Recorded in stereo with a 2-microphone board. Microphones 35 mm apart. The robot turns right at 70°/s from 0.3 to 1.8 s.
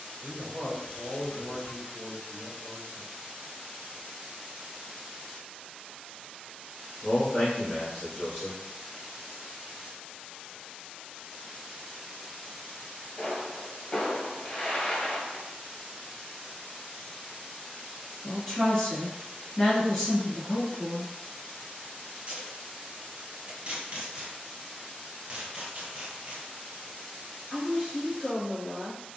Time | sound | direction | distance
0.2 | a man speaking | 10° right (ahead or behind) | 1.1 m
7.0 | a man speaking | 5° right (ahead or behind) | 1.6 m
13.2 | a pop | 30° left (ahead or behind) | 1.3 m
18.2 | a woman speaking | 5° left (ahead or behind) | 1.1 m
22.1 | tape being pulled | 35° right (ahead or behind) | 1.2 m
27.5 | a woman speaking | 10° left (ahead or behind) | 1.8 m